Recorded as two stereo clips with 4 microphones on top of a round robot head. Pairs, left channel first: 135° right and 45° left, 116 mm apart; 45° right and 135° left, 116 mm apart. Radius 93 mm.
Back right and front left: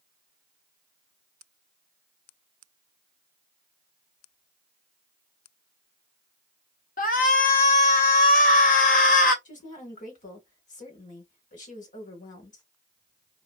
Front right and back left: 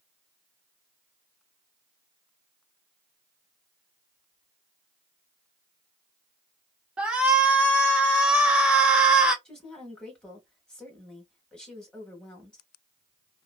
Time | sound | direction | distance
7.0 | a shout | 145° right | 0.7 m
9.4 | a woman speaking | 125° right | 1.4 m